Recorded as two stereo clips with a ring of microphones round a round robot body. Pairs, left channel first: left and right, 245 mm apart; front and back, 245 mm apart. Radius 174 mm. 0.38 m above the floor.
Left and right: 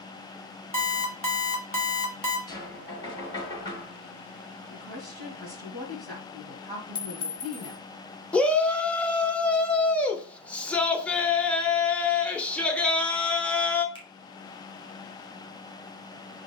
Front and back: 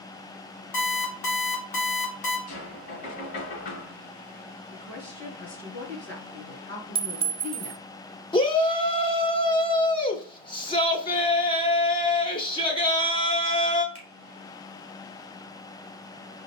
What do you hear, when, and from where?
0.7 s an alarm clock: 25° right, 2 m
2.5 s knocking: 15° left, 2.5 m
4.7 s a woman speaking: straight ahead, 2.5 m
7.0 s a clink: 135° left, 0.6 m
8.3 s a shout: 15° left, 0.8 m
13.9 s a finger snap: 25° left, 2 m